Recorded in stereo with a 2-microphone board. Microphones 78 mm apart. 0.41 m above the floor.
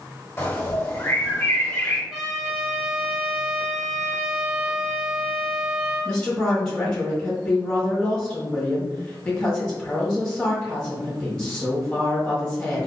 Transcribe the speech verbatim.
Mister Brown's rhetoric had been rather lost on William, because his pearls of sarcasm had been so far above his head.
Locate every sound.
0.4 s a bird: 30° left (ahead or behind), 0.7 m
2.1 s a trumpet: 15° right (ahead or behind), 1.8 m
6.0 s a woman speaking: 10° left (ahead or behind), 1.8 m